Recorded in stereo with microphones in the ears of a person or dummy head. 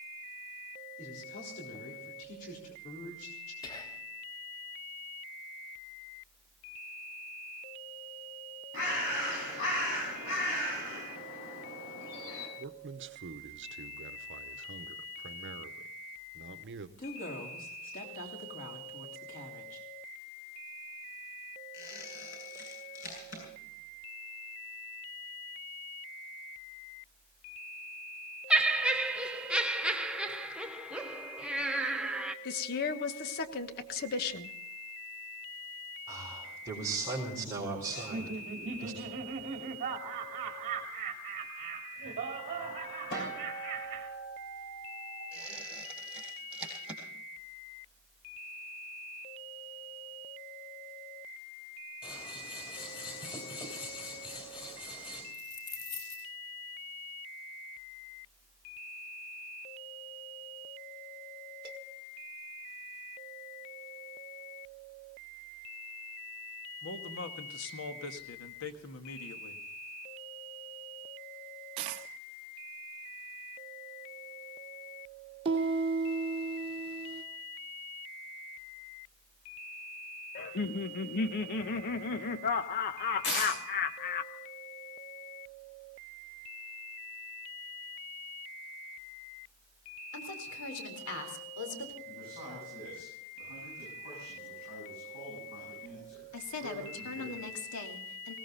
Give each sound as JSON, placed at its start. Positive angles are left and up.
{"t": 1.0, "sound": "a man speaking", "side_deg": 45, "distance_m": 4.0}
{"t": 3.6, "sound": "whispering", "side_deg": 25, "distance_m": 1.7}
{"t": 8.7, "sound": "a bird", "side_deg": 70, "distance_m": 5.5}
{"t": 12.6, "sound": "a man speaking", "side_deg": -50, "distance_m": 0.9}
{"t": 17.0, "sound": "a woman speaking", "side_deg": 45, "distance_m": 3.5}
{"t": 21.7, "sound": "a squeak", "side_deg": 65, "distance_m": 7.0}
{"t": 28.5, "sound": "laughter", "side_deg": 0, "distance_m": 0.9}
{"t": 32.5, "sound": "a woman speaking", "side_deg": 50, "distance_m": 1.3}
{"t": 36.1, "sound": "a man speaking", "side_deg": -15, "distance_m": 4.5}
{"t": 37.9, "sound": "laughter", "side_deg": -45, "distance_m": 2.5}
{"t": 43.1, "sound": "a guitar", "side_deg": 60, "distance_m": 6.5}
{"t": 45.3, "sound": "a squeak", "side_deg": -10, "distance_m": 4.0}
{"t": 52.0, "sound": "scissors", "side_deg": 25, "distance_m": 3.5}
{"t": 55.3, "sound": "a dropped coin", "side_deg": 20, "distance_m": 5.0}
{"t": 61.6, "sound": "a cowbell", "side_deg": -25, "distance_m": 1.1}
{"t": 66.8, "sound": "a man speaking", "side_deg": 70, "distance_m": 1.5}
{"t": 71.8, "sound": "a dropped coin", "side_deg": -20, "distance_m": 0.6}
{"t": 75.5, "sound": "a piano", "side_deg": -30, "distance_m": 2.5}
{"t": 80.3, "sound": "laughter", "side_deg": 50, "distance_m": 0.9}
{"t": 83.2, "sound": "a dropped coin", "side_deg": 65, "distance_m": 6.5}
{"t": 90.1, "sound": "a woman speaking", "side_deg": 85, "distance_m": 4.0}
{"t": 92.0, "sound": "a man speaking", "side_deg": 70, "distance_m": 9.5}
{"t": 96.3, "sound": "a woman speaking", "side_deg": 85, "distance_m": 2.0}